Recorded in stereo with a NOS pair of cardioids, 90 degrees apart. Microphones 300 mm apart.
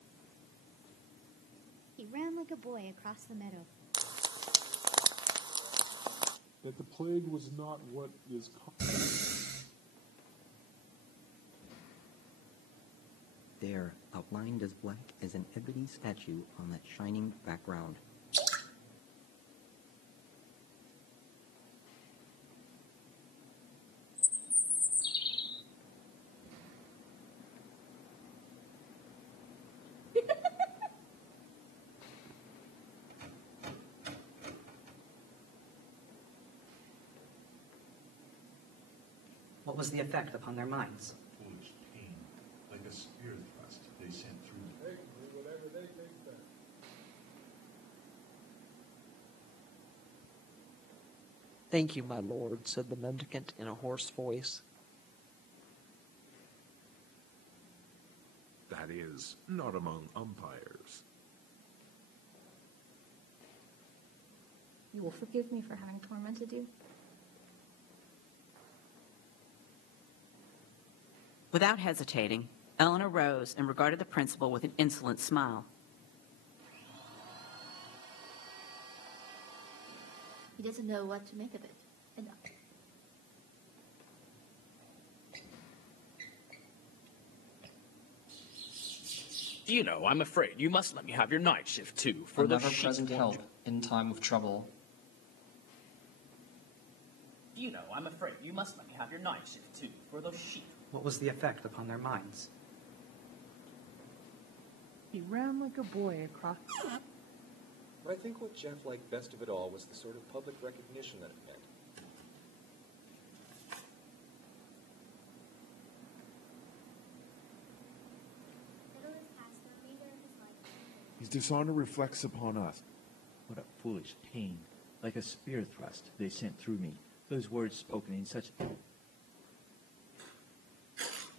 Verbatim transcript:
He ran like a boy across the meadow. That the plague was not what is common. There, outlined as black as an ebony statue on that shining background. What was the effect upon their minds? Foolish pain, like a spear thrust they sent through. They can do whatever they think best. Thank you, my lord, said the mendicant in a hoarse voice. That is, not among umpires. You will forgive me for having tormented you? Without hesitating, Eleanor rose and regarded the principal with an insolent smile. He doesn't know what to make of it. Enough. Do you know, I'm afraid you must let me have your night shift, too, for the present help in time of trouble. Do you know, I'm afraid you must let me have your night shift, too, for those sheep. What was the effect upon their minds? He ran like a boy across... But I think what Jeff liked best of it all was the sort of public recognition that it meant. His dishonor reflects upon us. What a foolish pain, like a spear thrust they sent through me. Those words spoken in such...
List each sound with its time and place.
2.0 s a woman speaking: 30° right, 1.0 m
3.9 s frying: 15° right, 0.5 m
6.6 s a man speaking: 20° right, 1.1 m
8.8 s breathing: 50° right, 7 m
13.6 s a man speaking: 60° left, 0.7 m
18.3 s dripping: 40° right, 2.5 m
24.2 s a bird: 15° left, 0.9 m
30.1 s a giggle: 25° right, 2 m
33.1 s a rattle: 35° right, 3.5 m
39.6 s a man speaking: 60° right, 2.5 m
41.0 s a man speaking: 55° right, 6 m
44.8 s a man speaking: 50° right, 5.5 m
51.7 s a woman speaking: 5° right, 0.7 m
58.7 s a man speaking: 60° right, 0.8 m
64.9 s a woman speaking: 55° right, 1.7 m
71.5 s a woman speaking: 65° left, 0.6 m
76.6 s a blender: 60° right, 4.5 m
80.6 s a woman speaking: 55° right, 2.5 m
82.4 s a squeak: 30° right, 3 m
88.3 s a bird: 50° right, 5.5 m
89.7 s a man speaking: 30° left, 0.5 m
92.4 s a man speaking: 70° left, 1.7 m
97.6 s a man speaking: 25° right, 2.5 m
100.9 s a man speaking: 60° right, 1.8 m
105.1 s a woman speaking: 50° right, 0.8 m
106.7 s a cupboard door: 55° right, 1.1 m
108.0 s a man speaking: 20° right, 2.0 m
112.0 s a drawer: 50° right, 5 m
118.9 s a woman speaking: 55° right, 5 m
121.2 s a man speaking: 30° left, 0.7 m
123.5 s a man speaking: 5° left, 0.7 m
128.6 s a gunshot: 30° right, 1.2 m
130.2 s crushing: 50° right, 10 m